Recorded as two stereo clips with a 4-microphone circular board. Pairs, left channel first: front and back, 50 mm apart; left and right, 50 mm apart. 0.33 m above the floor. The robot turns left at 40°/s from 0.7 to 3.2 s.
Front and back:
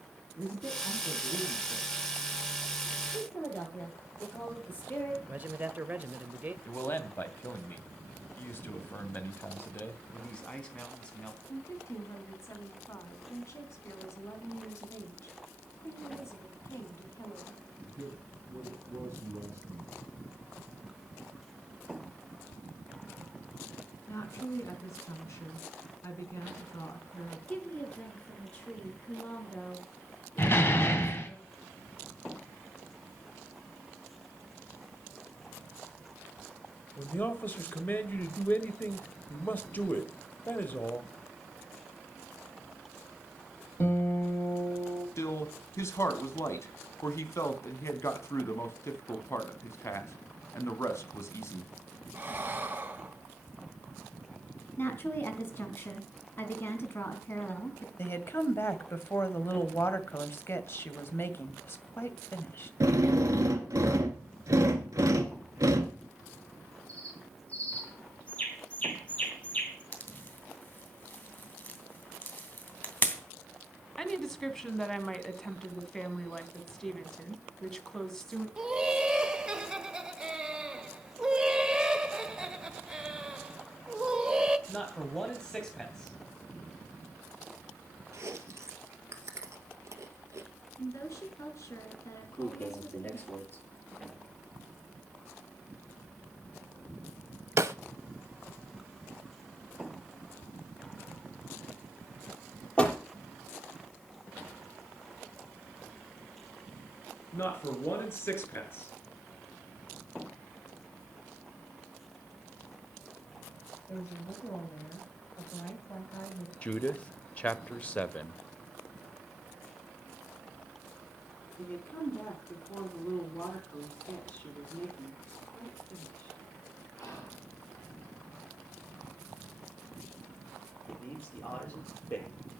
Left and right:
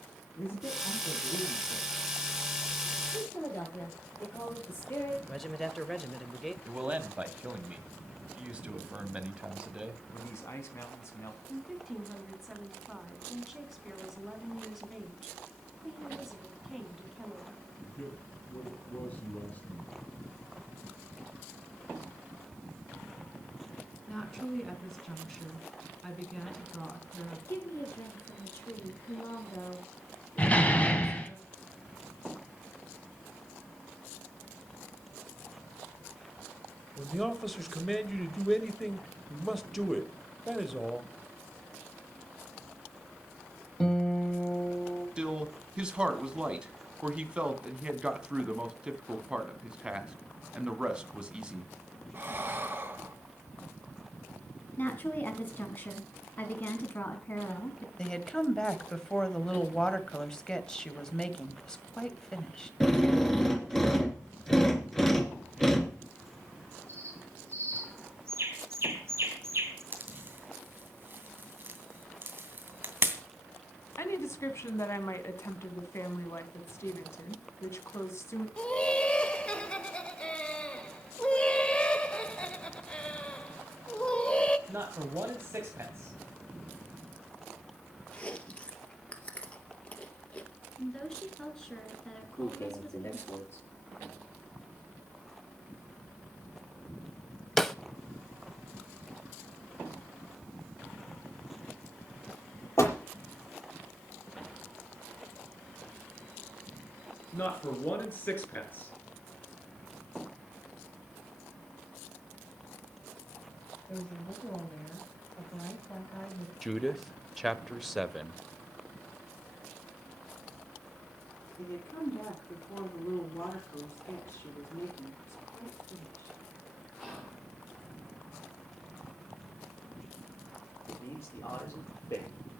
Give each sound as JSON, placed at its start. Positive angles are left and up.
{"t": 0.4, "sound": "a man speaking", "azimuth_deg": 130, "distance_m": 3.0}
{"t": 3.1, "sound": "a woman speaking", "azimuth_deg": 50, "distance_m": 7.0}
{"t": 5.3, "sound": "a man speaking", "azimuth_deg": 170, "distance_m": 1.2}
{"t": 6.7, "sound": "a man speaking", "azimuth_deg": -35, "distance_m": 2.0}
{"t": 10.1, "sound": "a man speaking", "azimuth_deg": 65, "distance_m": 3.5}
{"t": 11.5, "sound": "a woman speaking", "azimuth_deg": -10, "distance_m": 3.5}
{"t": 17.9, "sound": "a man speaking", "azimuth_deg": 140, "distance_m": 3.5}
{"t": 24.1, "sound": "a woman speaking", "azimuth_deg": 0, "distance_m": 4.0}
{"t": 27.5, "sound": "a woman speaking", "azimuth_deg": 60, "distance_m": 5.0}
{"t": 30.4, "sound": "a door slam", "azimuth_deg": 30, "distance_m": 2.0}
{"t": 37.0, "sound": "a man speaking", "azimuth_deg": 0, "distance_m": 1.6}
{"t": 43.8, "sound": "a guitar", "azimuth_deg": 15, "distance_m": 2.5}
{"t": 45.2, "sound": "a man speaking", "azimuth_deg": -20, "distance_m": 2.0}
{"t": 52.1, "sound": "breathing", "azimuth_deg": -130, "distance_m": 1.6}
{"t": 54.8, "sound": "a woman speaking", "azimuth_deg": 40, "distance_m": 3.0}
{"t": 58.0, "sound": "a woman speaking", "azimuth_deg": 15, "distance_m": 1.9}
{"t": 62.8, "sound": "a drill", "azimuth_deg": 175, "distance_m": 1.7}
{"t": 66.9, "sound": "a bird", "azimuth_deg": -65, "distance_m": 4.5}
{"t": 69.9, "sound": "a pop", "azimuth_deg": -50, "distance_m": 2.5}
{"t": 74.0, "sound": "a woman speaking", "azimuth_deg": 80, "distance_m": 2.0}
{"t": 78.6, "sound": "laughter", "azimuth_deg": 125, "distance_m": 1.4}
{"t": 84.7, "sound": "a man speaking", "azimuth_deg": -80, "distance_m": 2.5}
{"t": 88.1, "sound": "chewing", "azimuth_deg": 150, "distance_m": 1.8}
{"t": 90.8, "sound": "a woman speaking", "azimuth_deg": 10, "distance_m": 4.5}
{"t": 92.2, "sound": "a man speaking", "azimuth_deg": 50, "distance_m": 8.0}
{"t": 97.6, "sound": "a snare drum", "azimuth_deg": 170, "distance_m": 0.7}
{"t": 102.8, "sound": "a door slam", "azimuth_deg": 65, "distance_m": 6.0}
{"t": 107.3, "sound": "a man speaking", "azimuth_deg": 40, "distance_m": 4.0}
{"t": 113.9, "sound": "a woman speaking", "azimuth_deg": 25, "distance_m": 2.5}
{"t": 116.6, "sound": "a man speaking", "azimuth_deg": -5, "distance_m": 1.0}
{"t": 121.6, "sound": "a woman speaking", "azimuth_deg": 55, "distance_m": 8.5}
{"t": 127.0, "sound": "whispering", "azimuth_deg": 0, "distance_m": 6.0}
{"t": 130.9, "sound": "a man speaking", "azimuth_deg": 55, "distance_m": 8.0}